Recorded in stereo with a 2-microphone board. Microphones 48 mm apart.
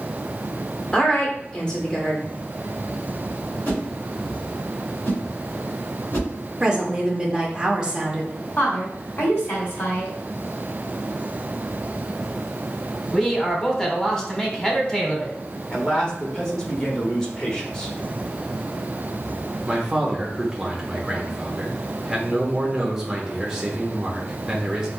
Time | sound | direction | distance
0.9 | a woman speaking | 15° left (ahead or behind) | 1.1 m
3.7 | a whoosh | 45° left (ahead or behind) | 2.5 m
6.6 | a woman speaking | 15° right (ahead or behind) | 0.9 m
8.6 | a woman speaking | 40° left (ahead or behind) | 2 m
13.1 | a man speaking | 10° left (ahead or behind) | 1.1 m
15.7 | a man speaking | 15° left (ahead or behind) | 1.1 m
19.7 | a man speaking | 10° right (ahead or behind) | 0.8 m